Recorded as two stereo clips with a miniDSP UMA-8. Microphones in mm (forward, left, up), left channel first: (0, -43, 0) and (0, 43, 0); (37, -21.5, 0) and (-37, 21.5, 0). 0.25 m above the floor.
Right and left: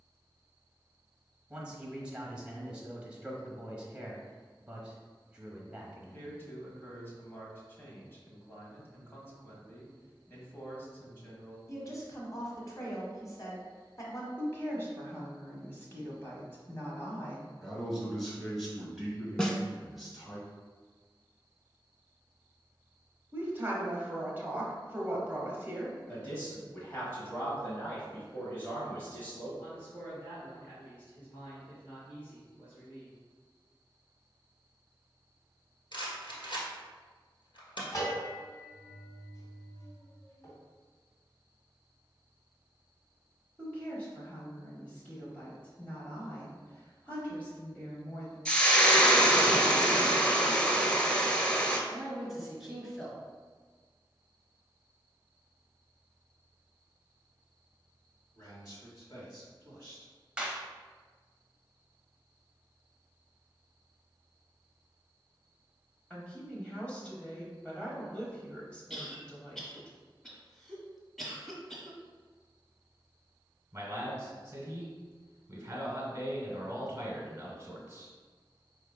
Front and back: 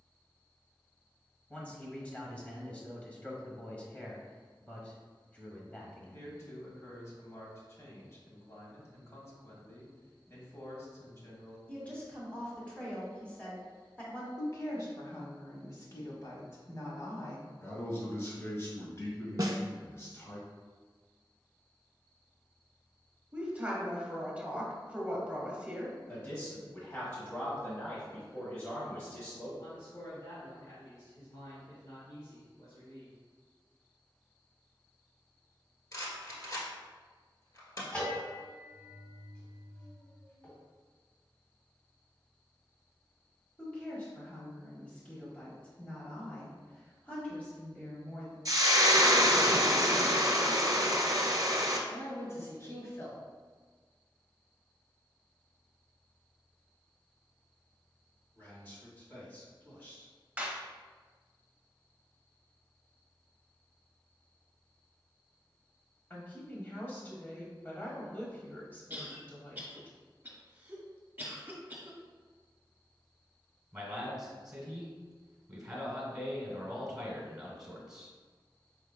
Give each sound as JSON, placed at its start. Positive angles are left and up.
{"t": 1.5, "sound": "a man speaking", "azimuth_deg": 25, "distance_m": 1.1}
{"t": 6.1, "sound": "a man speaking", "azimuth_deg": -45, "distance_m": 1.3}
{"t": 11.7, "sound": "a woman speaking", "azimuth_deg": -95, "distance_m": 1.9}
{"t": 14.4, "sound": "a woman speaking", "azimuth_deg": -40, "distance_m": 1.4}
{"t": 17.6, "sound": "a man speaking", "azimuth_deg": 0, "distance_m": 1.8}
{"t": 19.4, "sound": "a snare drum", "azimuth_deg": -170, "distance_m": 0.6}
{"t": 23.3, "sound": "a woman speaking", "azimuth_deg": 100, "distance_m": 1.0}
{"t": 26.1, "sound": "a man speaking", "azimuth_deg": -55, "distance_m": 1.1}
{"t": 29.6, "sound": "a man speaking", "azimuth_deg": -40, "distance_m": 1.6}
{"t": 35.9, "sound": "a rattle", "azimuth_deg": -75, "distance_m": 1.5}
{"t": 37.9, "sound": "a bell", "azimuth_deg": -90, "distance_m": 1.6}
{"t": 43.6, "sound": "a woman speaking", "azimuth_deg": -55, "distance_m": 1.3}
{"t": 48.5, "sound": "frying", "azimuth_deg": -165, "distance_m": 0.7}
{"t": 51.9, "sound": "a man speaking", "azimuth_deg": 0, "distance_m": 1.8}
{"t": 58.4, "sound": "a man speaking", "azimuth_deg": -75, "distance_m": 1.9}
{"t": 60.4, "sound": "a clap", "azimuth_deg": 145, "distance_m": 0.8}
{"t": 66.1, "sound": "a woman speaking", "azimuth_deg": -30, "distance_m": 1.0}
{"t": 68.9, "sound": "a cough", "azimuth_deg": -170, "distance_m": 1.5}
{"t": 73.7, "sound": "a man speaking", "azimuth_deg": 80, "distance_m": 1.4}